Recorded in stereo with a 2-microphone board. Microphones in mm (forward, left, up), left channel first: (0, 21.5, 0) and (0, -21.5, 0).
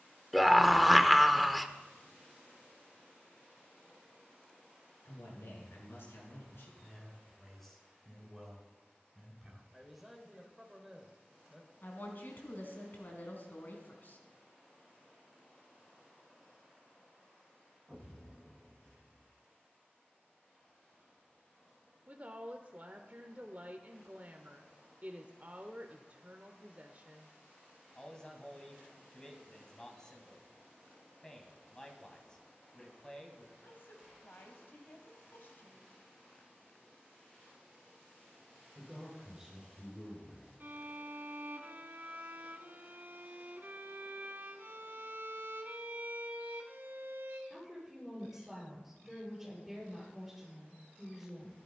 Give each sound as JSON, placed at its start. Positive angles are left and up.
{"t": 0.3, "sound": "a scream", "side_deg": 0, "distance_m": 0.9}
{"t": 5.0, "sound": "a man speaking", "side_deg": 70, "distance_m": 6.5}
{"t": 6.8, "sound": "a man speaking", "side_deg": 5, "distance_m": 3.5}
{"t": 9.7, "sound": "a man speaking", "side_deg": -5, "distance_m": 1.9}
{"t": 11.8, "sound": "a woman speaking", "side_deg": 50, "distance_m": 3.0}
{"t": 17.9, "sound": "an explosion", "side_deg": 0, "distance_m": 3.0}
{"t": 22.1, "sound": "a woman speaking", "side_deg": -40, "distance_m": 0.9}
{"t": 27.9, "sound": "a man speaking", "side_deg": 20, "distance_m": 2.5}
{"t": 33.6, "sound": "a woman speaking", "side_deg": 55, "distance_m": 2.5}
{"t": 38.8, "sound": "a man speaking", "side_deg": -10, "distance_m": 6.5}
{"t": 40.6, "sound": "a violin", "side_deg": -50, "distance_m": 1.3}
{"t": 47.5, "sound": "a woman speaking", "side_deg": 0, "distance_m": 9.0}